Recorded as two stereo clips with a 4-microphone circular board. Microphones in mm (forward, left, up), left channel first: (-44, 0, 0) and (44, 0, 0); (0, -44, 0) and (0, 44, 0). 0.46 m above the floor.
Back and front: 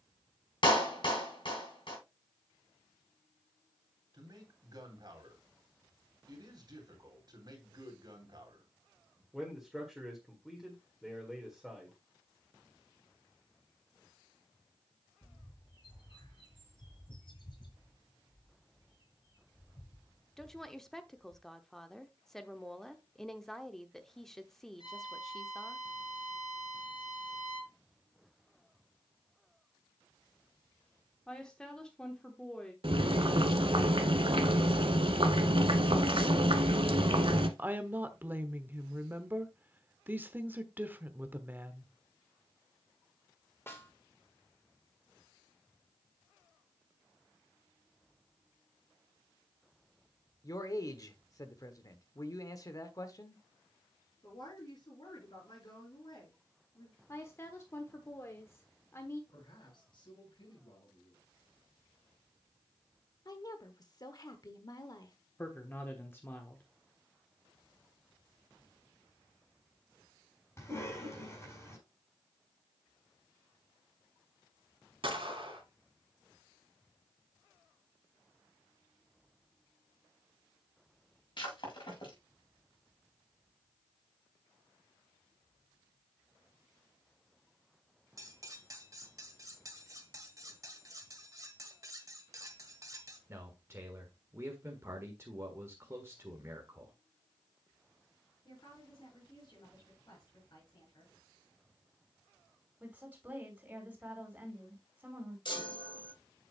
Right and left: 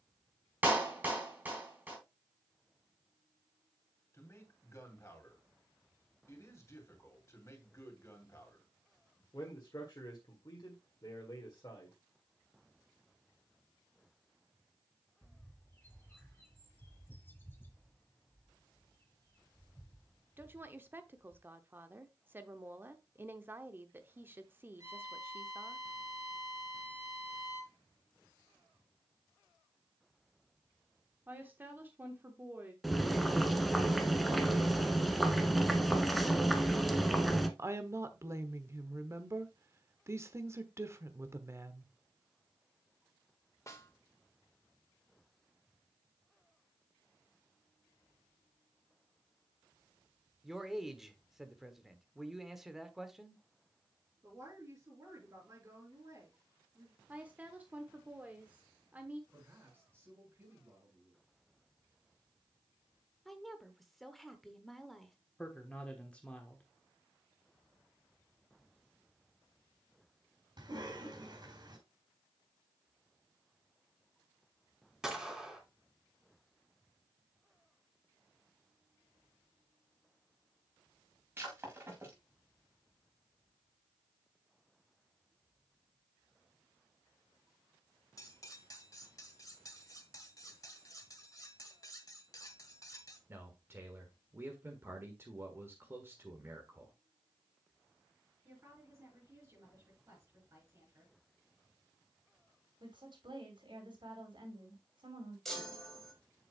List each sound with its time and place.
0.6 s a clap: 160° left, 3 m
4.1 s a man speaking: 35° right, 3 m
9.3 s a man speaking: 90° right, 1.8 m
15.2 s a bird: 155° right, 1.8 m
20.4 s a woman speaking: 100° left, 0.8 m
24.8 s a violin: 145° left, 6 m
31.3 s a woman speaking: 110° left, 1.2 m
32.8 s boiling: straight ahead, 0.9 m
37.6 s a woman speaking: 55° left, 0.9 m
43.7 s a snare drum: 130° right, 1.6 m
50.4 s a man speaking: 175° left, 1.1 m
54.2 s a woman speaking: 145° left, 5.5 m
57.1 s a woman speaking: 150° left, 1.1 m
59.3 s a man speaking: 150° left, 5 m
63.2 s a woman speaking: straight behind, 1.0 m
65.4 s a man speaking: 150° right, 1.2 m
70.6 s a cough: 120° left, 4.5 m
75.0 s a gunshot: 5° left, 2.5 m
81.4 s breaking glass: 155° left, 5.5 m
88.2 s cutlery clinking: 45° right, 1.3 m
93.3 s a man speaking: 45° left, 1.6 m
98.5 s a woman speaking: 140° left, 5.5 m
102.8 s a woman speaking: 70° left, 4.5 m
105.5 s a chime: 175° right, 3 m